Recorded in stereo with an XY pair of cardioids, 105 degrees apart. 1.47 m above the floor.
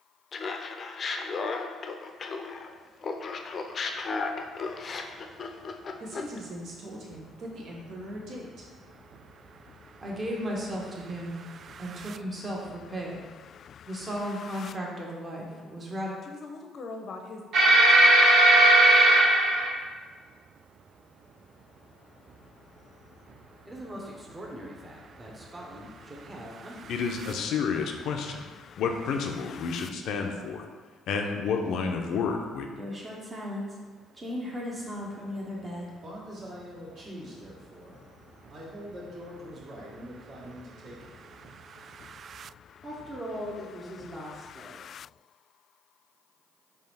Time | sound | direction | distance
0.3 | laughter | 40° left | 0.5 m
6.0 | a woman speaking | 70° right | 1.1 m
10.0 | a woman speaking | 30° right | 1.1 m
16.2 | a woman speaking | 50° left | 0.7 m
17.5 | an alarm | 70° right | 0.8 m
23.6 | a man speaking | 20° right | 0.9 m
26.9 | a man speaking | 70° left | 0.5 m
32.8 | a woman speaking | 30° right | 0.9 m
36.0 | a man speaking | 55° right | 1.6 m
42.8 | a woman speaking | 30° right | 0.8 m